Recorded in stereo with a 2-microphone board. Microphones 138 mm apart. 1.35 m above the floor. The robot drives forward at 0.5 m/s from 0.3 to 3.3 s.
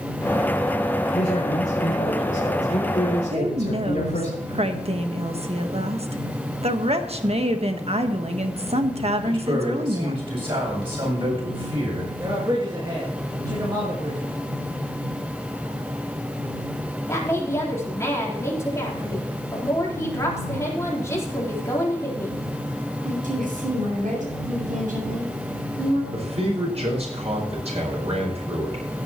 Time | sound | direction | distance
1.1 | a man speaking | 80° left | 2.5 m
3.3 | a woman speaking | 50° right (ahead or behind) | 1.3 m
9.2 | a man speaking | 40° right (ahead or behind) | 7.5 m
12.2 | a man speaking | 30° right (ahead or behind) | 2.5 m
17.1 | a woman speaking | 20° left (ahead or behind) | 4 m
23.0 | a woman speaking | 85° right | 7.5 m
26.1 | a man speaking | 50° right (ahead or behind) | 5 m